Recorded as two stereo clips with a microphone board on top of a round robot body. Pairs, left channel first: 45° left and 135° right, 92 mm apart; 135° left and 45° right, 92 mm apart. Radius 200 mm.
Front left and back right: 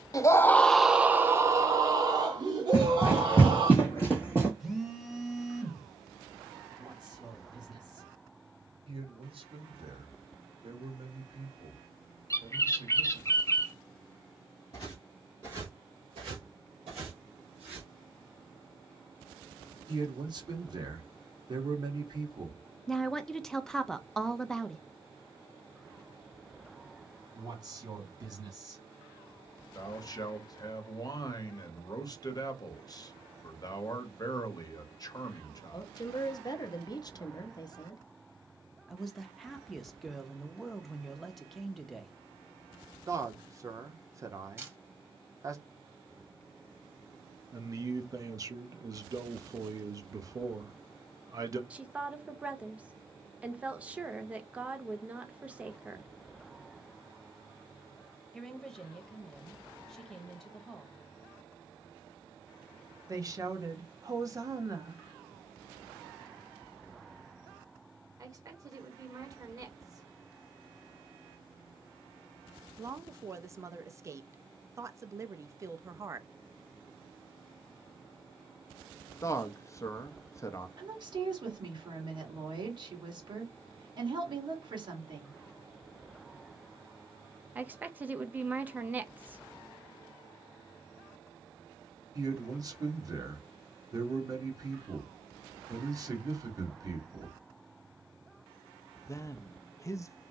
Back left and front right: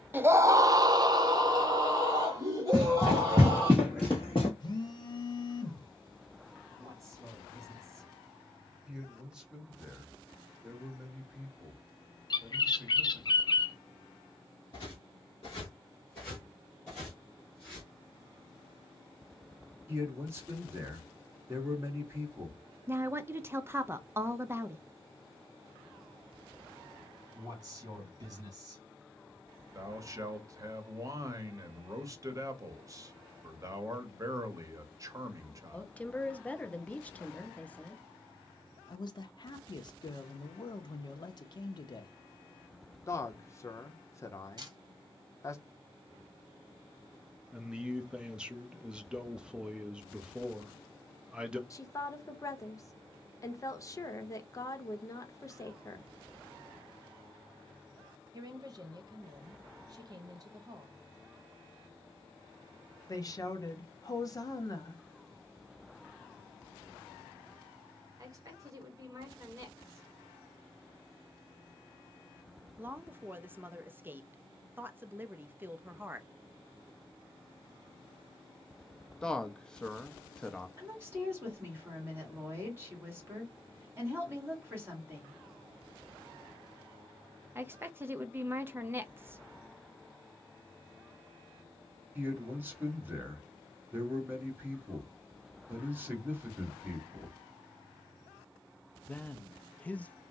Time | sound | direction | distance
0.1 | a scream | 15° left | 0.6 m
2.7 | running footsteps | 5° left | 0.9 m
4.6 | a phone buzzing | 135° left | 0.9 m
6.8 | a man speaking | 100° right | 2 m
8.9 | a man speaking | 130° right | 1.6 m
12.3 | a bird | 100° left | 0.6 m
14.7 | footsteps | 90° left | 0.7 m
19.9 | a man speaking | 105° right | 1.5 m
22.9 | a woman speaking | 35° right | 0.7 m
27.4 | a man speaking | 95° right | 2.5 m
29.8 | a man speaking | 5° left | 0.9 m
35.7 | a woman speaking | 65° left | 0.8 m
38.9 | a man speaking | 135° left | 0.7 m
43.1 | a man speaking | 175° right | 0.8 m
44.6 | a camera shutter | 75° right | 1.4 m
47.5 | a man speaking | 120° right | 0.8 m
51.7 | a woman speaking | 155° left | 0.9 m
58.3 | a woman speaking | 40° right | 1.1 m
63.1 | a woman speaking | straight behind | 1.0 m
68.2 | a woman speaking | 90° right | 1.4 m
72.8 | a woman speaking | 100° right | 0.6 m
79.2 | a man speaking | 60° left | 0.8 m
80.8 | a woman speaking | 105° right | 1.8 m
87.5 | a woman speaking | 85° right | 0.8 m
92.2 | a man speaking | 105° right | 1.5 m
99.1 | a man speaking | 70° left | 0.6 m